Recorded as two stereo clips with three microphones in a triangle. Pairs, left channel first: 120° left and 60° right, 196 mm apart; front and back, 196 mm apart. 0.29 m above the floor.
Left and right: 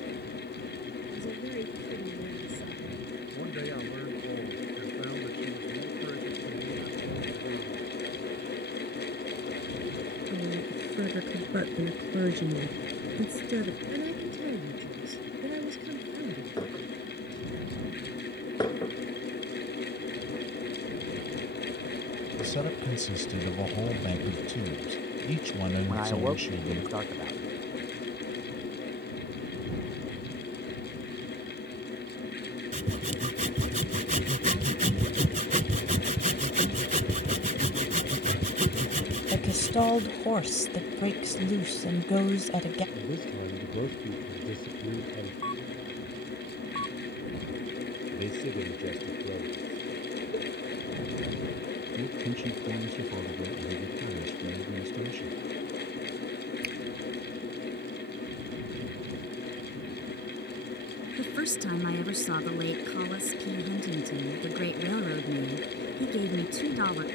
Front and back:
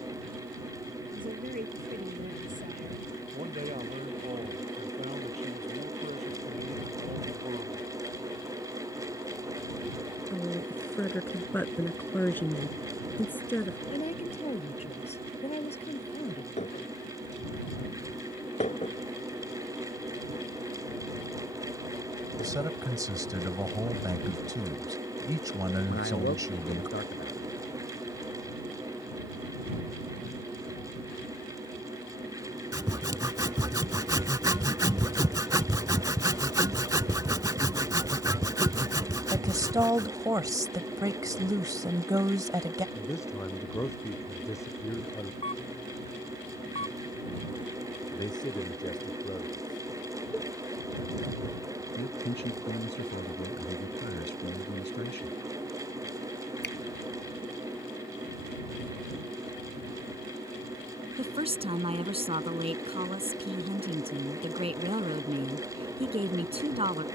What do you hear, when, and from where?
1.1 s a woman speaking: 140° left; by 3.0 s 130° left
3.3 s a man speaking: 125° left
10.3 s a woman speaking: 80° right
13.9 s a woman speaking: 55° right
16.6 s a clink: 50° left
22.4 s a man speaking: 120° left
25.9 s a man speaking: 15° left
32.7 s sawing: 105° right
39.3 s a woman speaking: 125° left
43.0 s a man speaking: 75° left
45.4 s a camera shutter: 60° left
48.1 s a man speaking: 70° left
50.3 s a cowbell: 85° left
52.0 s a man speaking: 10° right
56.6 s a finger snap: 25° right
61.2 s a woman speaking: 125° left